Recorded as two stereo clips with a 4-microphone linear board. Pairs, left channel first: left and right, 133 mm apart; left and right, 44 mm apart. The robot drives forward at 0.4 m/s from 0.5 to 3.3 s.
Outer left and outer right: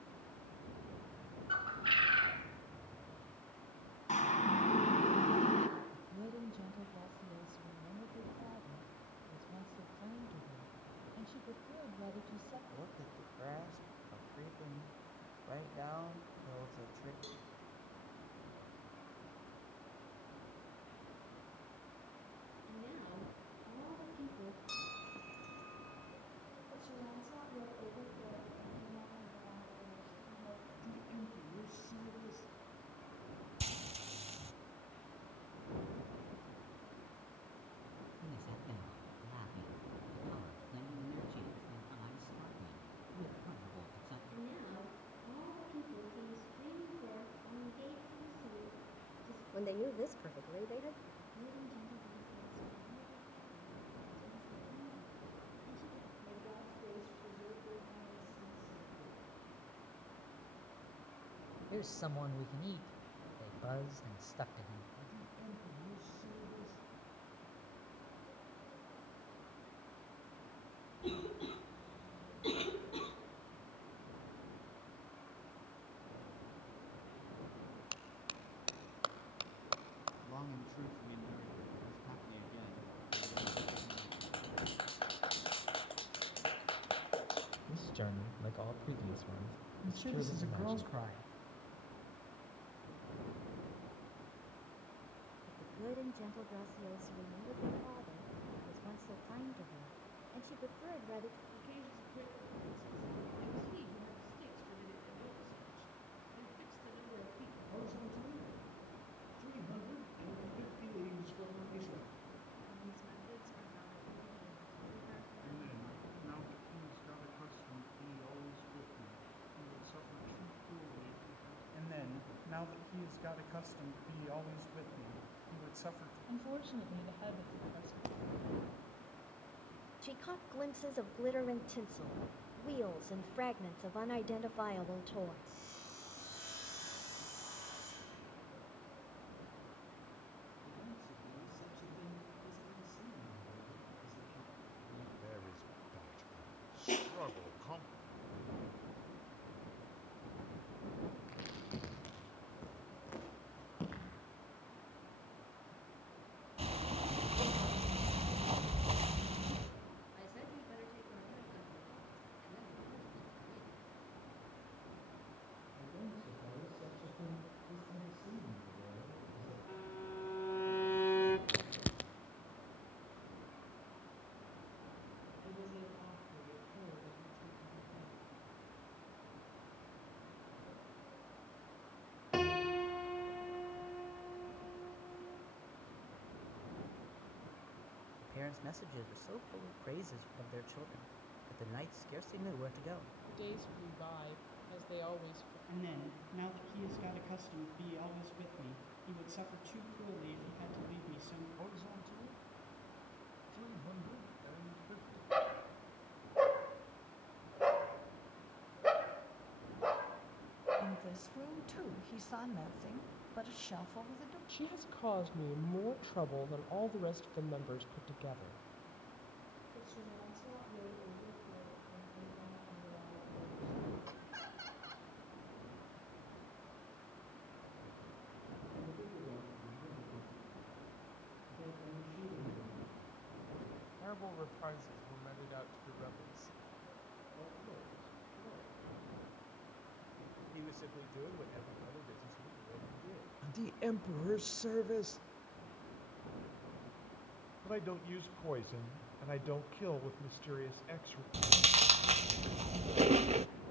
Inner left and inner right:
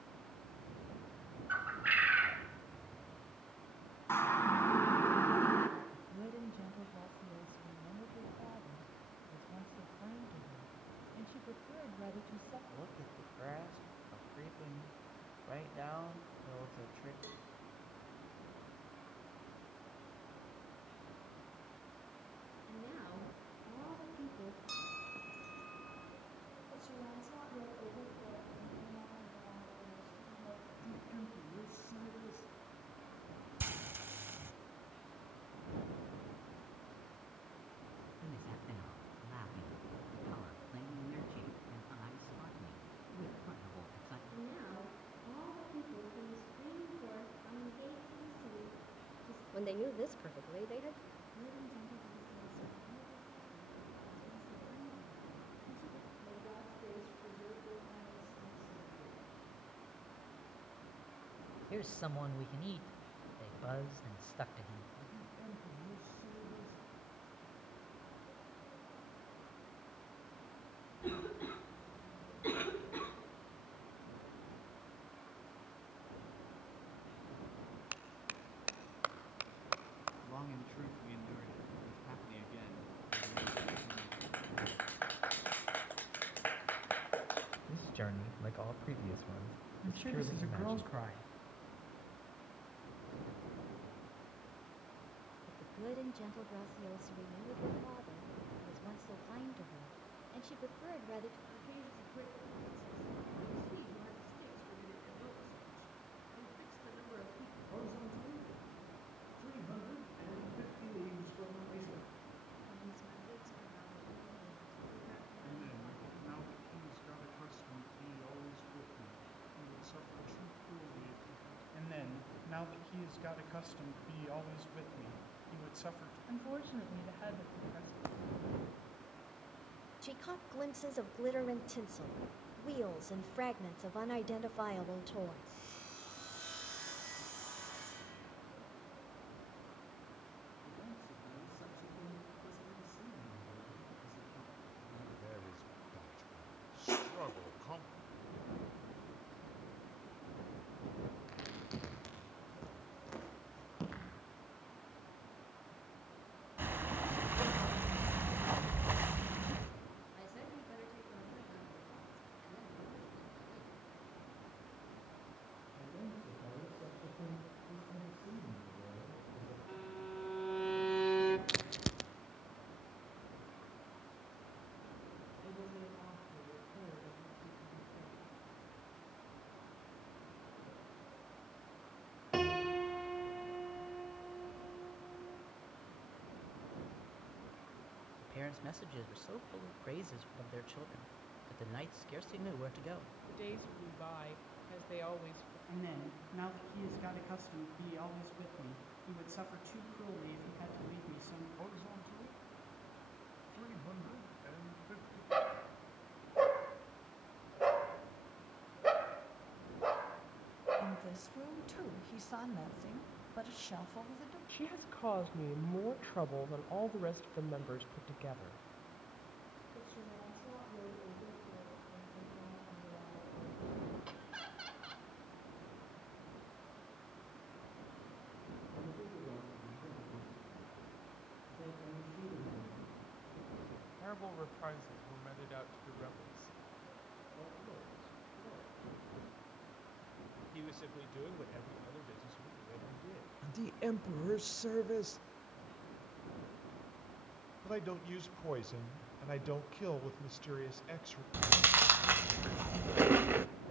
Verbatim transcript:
Good and gentle Graciosa remembered her father was once so kind to her, and she prepared rather to set. Look at the grass creeping right down those are tricks. Now, all the people. But Sir Lancelot rolled over for it and came up on the ground where he was looking out. You think you will see this? What is that now? Laughing. Color flaming in your cheek and eyes sparkling. With wonderful excitement. Now, all the people came streaming forth and engaged in the singing. When they knew this perfectly, they had. Good and gentle Graciosa remembered her father was once so kind to her. And she could. May God's grace preserve your highness in safety. Here's someone we can eat. They buzzed and stuck to him. You think you will see this? Long in truth we endured it, with Haply again, This journey, like all previous ones, I'm sure this is a girl's cry. But the good and gentle Graciosa remembered her father was once so kind to her, and she preferred rather to. I gave it to Kit the Princess. You see, he had the sticks ready with the rope sticks. They fixed the number of feet horizontally. three hundred fifty leagues from Asia. And these methods are now obedient. Amen. Now the king's got accustomed to be always with me. He would suffer too cruelly if he had to. And then, now that he has got accustomed to be always with me, he would suffer. Unfortunately, the habit is desperate. She caught glimpses of glitter and tinsel, wheels and fragments of unidentifiable toys. There is battle, struggle, conquer. I said you'd better take your hands out of your pockets and then remember to keep awake. I don't suppose such a thing is ever seen in the world. Every offer was heard and answered to be felt. The parents' messages were so full of praises of their children that the knights scarcely knew where to go. The days flew by, as they always. And then, now that he has got accustomed to be always with me, he would suffer too cruelly if he had to leave me some. Horizontally? three hundred fifty. In this room, too, he saw nothing but a shelf over the door. She has caused me more trouble than all the rest of the members put together. But Sir Lancelot rolled over for it and came out on the ground where he was. And the bigger one, what is it? But I am feeling them. Terrible reprisals were meted out to the rebels. Oh, look, look. He was simply doing what every other businessman already did. The Emperor's service. But I don't use poison, and I don't kill with mysterious X.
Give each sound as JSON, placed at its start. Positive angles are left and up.
{"t": 1.5, "sound": "a bird", "side_deg": -40, "distance_m": 1.5}
{"t": 4.1, "sound": "a siren", "side_deg": 65, "distance_m": 2.5}
{"t": 5.8, "sound": "a woman speaking", "side_deg": -40, "distance_m": 1.7}
{"t": 12.7, "sound": "a man speaking", "side_deg": -25, "distance_m": 1.7}
{"t": 17.2, "sound": "a cowbell", "side_deg": -50, "distance_m": 2.5}
{"t": 22.7, "sound": "a woman speaking", "side_deg": -75, "distance_m": 4.5}
{"t": 24.7, "sound": "a bell", "side_deg": 0, "distance_m": 5.5}
{"t": 26.7, "sound": "a woman speaking", "side_deg": -10, "distance_m": 8.0}
{"t": 30.7, "sound": "a woman speaking", "side_deg": 70, "distance_m": 3.0}
{"t": 33.6, "sound": "frying", "side_deg": -50, "distance_m": 0.7}
{"t": 38.2, "sound": "a man speaking", "side_deg": -40, "distance_m": 3.5}
{"t": 44.3, "sound": "a woman speaking", "side_deg": -70, "distance_m": 6.0}
{"t": 49.5, "sound": "a woman speaking", "side_deg": 20, "distance_m": 1.4}
{"t": 51.1, "sound": "a woman speaking", "side_deg": -75, "distance_m": 4.0}
{"t": 56.2, "sound": "a woman speaking", "side_deg": -45, "distance_m": 8.0}
{"t": 61.7, "sound": "a man speaking", "side_deg": 30, "distance_m": 1.5}
{"t": 65.0, "sound": "a woman speaking", "side_deg": -60, "distance_m": 2.5}
{"t": 71.0, "sound": "a cough", "side_deg": 50, "distance_m": 2.5}
{"t": 77.9, "sound": "a clap", "side_deg": -40, "distance_m": 1.2}
{"t": 80.2, "sound": "a man speaking", "side_deg": 30, "distance_m": 2.5}
{"t": 83.1, "sound": "a clap", "side_deg": 40, "distance_m": 1.5}
{"t": 87.7, "sound": "a man speaking", "side_deg": 40, "distance_m": 1.9}
{"t": 89.8, "sound": "a man speaking", "side_deg": -35, "distance_m": 2.5}
{"t": 95.5, "sound": "a woman speaking", "side_deg": -20, "distance_m": 0.9}
{"t": 101.5, "sound": "a woman speaking", "side_deg": -75, "distance_m": 4.5}
{"t": 107.7, "sound": "a man speaking", "side_deg": -65, "distance_m": 9.0}
{"t": 112.7, "sound": "a woman speaking", "side_deg": -10, "distance_m": 4.5}
{"t": 115.4, "sound": "a man speaking", "side_deg": -15, "distance_m": 3.0}
{"t": 121.7, "sound": "a man speaking", "side_deg": -20, "distance_m": 2.5}
{"t": 126.3, "sound": "a woman speaking", "side_deg": -40, "distance_m": 2.0}
{"t": 128.1, "sound": "a dropped coin", "side_deg": -65, "distance_m": 1.7}
{"t": 130.0, "sound": "a woman speaking", "side_deg": 10, "distance_m": 1.2}
{"t": 135.5, "sound": "sawing", "side_deg": 20, "distance_m": 9.0}
{"t": 140.6, "sound": "a man speaking", "side_deg": 70, "distance_m": 4.0}
{"t": 145.2, "sound": "a man speaking", "side_deg": -5, "distance_m": 1.0}
{"t": 146.9, "sound": "crushing", "side_deg": 75, "distance_m": 1.9}
{"t": 151.3, "sound": "a crack", "side_deg": 15, "distance_m": 7.5}
{"t": 156.6, "sound": "breathing", "side_deg": -50, "distance_m": 1.9}
{"t": 160.2, "sound": "a woman speaking", "side_deg": -5, "distance_m": 6.0}
{"t": 165.8, "sound": "a man speaking", "side_deg": -35, "distance_m": 7.0}
{"t": 169.7, "sound": "a violin", "side_deg": 15, "distance_m": 1.7}
{"t": 171.5, "sound": "a crack", "side_deg": 10, "distance_m": 0.7}
{"t": 175.4, "sound": "a woman speaking", "side_deg": -55, "distance_m": 6.5}
{"t": 182.3, "sound": "a piano", "side_deg": 0, "distance_m": 2.5}
{"t": 188.2, "sound": "a man speaking", "side_deg": -20, "distance_m": 0.9}
{"t": 193.3, "sound": "a woman speaking", "side_deg": 40, "distance_m": 1.3}
{"t": 195.7, "sound": "a man speaking", "side_deg": -65, "distance_m": 3.5}
{"t": 201.6, "sound": "a man speaking", "side_deg": -40, "distance_m": 2.0}
{"t": 205.3, "sound": "a dog barking", "side_deg": -5, "distance_m": 4.5}
{"t": 210.8, "sound": "a woman speaking", "side_deg": 5, "distance_m": 1.9}
{"t": 214.5, "sound": "a woman speaking", "side_deg": 40, "distance_m": 1.3}
{"t": 219.7, "sound": "a woman speaking", "side_deg": -35, "distance_m": 7.5}
{"t": 224.1, "sound": "laughter", "side_deg": -20, "distance_m": 1.3}
{"t": 228.8, "sound": "a man speaking", "side_deg": -75, "distance_m": 7.5}
{"t": 234.0, "sound": "a woman speaking", "side_deg": 30, "distance_m": 1.6}
{"t": 237.4, "sound": "a man speaking", "side_deg": 10, "distance_m": 8.5}
{"t": 240.5, "sound": "a man speaking", "side_deg": -20, "distance_m": 1.3}
{"t": 243.4, "sound": "a woman speaking", "side_deg": 5, "distance_m": 0.9}
{"t": 247.6, "sound": "a man speaking", "side_deg": 15, "distance_m": 1.1}
{"t": 251.3, "sound": "chewing", "side_deg": -55, "distance_m": 0.6}